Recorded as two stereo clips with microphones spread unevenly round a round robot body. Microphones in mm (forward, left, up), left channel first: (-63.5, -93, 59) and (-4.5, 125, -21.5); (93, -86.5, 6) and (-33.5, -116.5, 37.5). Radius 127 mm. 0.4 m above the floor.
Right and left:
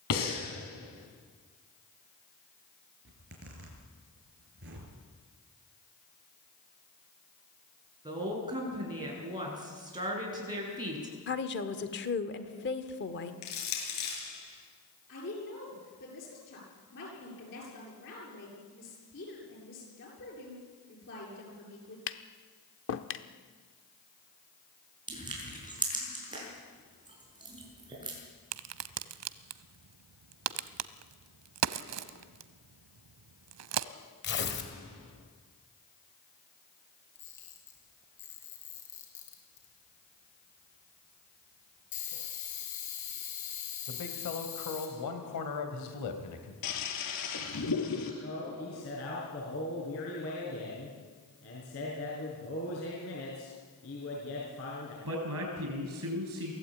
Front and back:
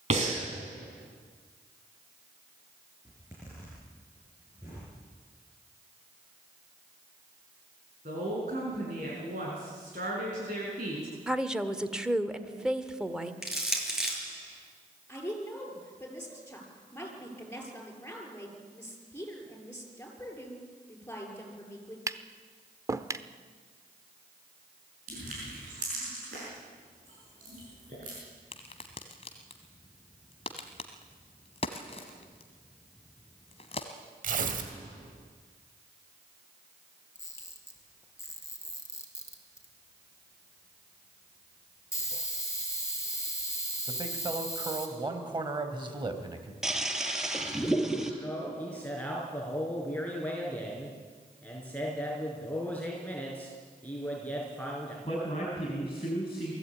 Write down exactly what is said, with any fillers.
The whole company at once started to their feet. Karija was a true and faithful wife. I didn't know, but missus Chuck might make a nest on the ground like Miss Peter and Miss Jumper do, replied Jumper meekly. The big fellow curled one corner of his lip in a So he set out the whole weary way again, and said that with those eight minutes he would yet find out. But my pity soon ceased.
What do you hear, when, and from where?
0.1 s breathing: 135° right, 4.5 m
3.0 s a zipper: 115° left, 5 m
8.1 s a woman speaking: 140° left, 6.5 m
11.3 s a woman speaking: 65° right, 1.5 m
13.4 s crushing: 80° right, 7 m
15.1 s a woman speaking: 60° right, 8 m
22.1 s tapping: 95° right, 0.9 m
25.1 s crushing: 140° left, 6 m
28.5 s a crack: 75° left, 0.7 m
34.2 s tearing paper: 155° right, 2.5 m
37.1 s a camera shutter: 55° right, 4.5 m
43.9 s a man speaking: 105° right, 3 m
46.6 s a toilet flushing: 80° right, 3 m
48.2 s a man speaking: 65° right, 5.5 m
55.0 s a man speaking: 75° left, 6 m